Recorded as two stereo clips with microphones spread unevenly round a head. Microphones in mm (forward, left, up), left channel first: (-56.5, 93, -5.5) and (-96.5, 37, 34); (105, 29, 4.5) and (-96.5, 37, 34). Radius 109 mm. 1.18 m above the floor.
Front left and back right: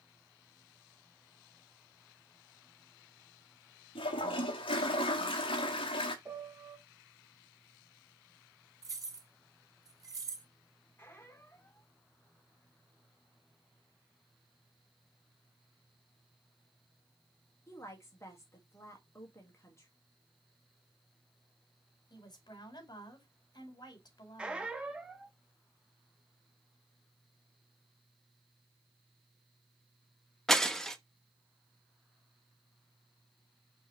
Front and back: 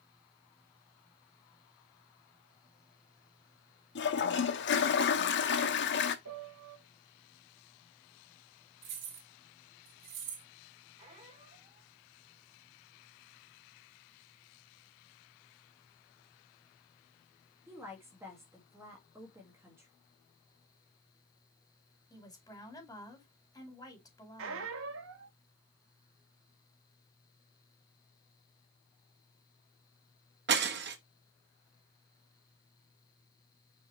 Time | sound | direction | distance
4.0 | a toilet flushing | 30° left | 0.9 m
6.2 | a piano | straight behind | 1.7 m
8.8 | keys jangling | 160° right | 2.0 m
11.0 | a squeak | 120° left | 1.9 m
17.7 | a woman speaking | 100° left | 2.0 m
22.1 | a woman speaking | 70° left | 4 m
24.4 | a squeak | 165° left | 1.2 m
30.5 | breaking glass | 145° left | 1.0 m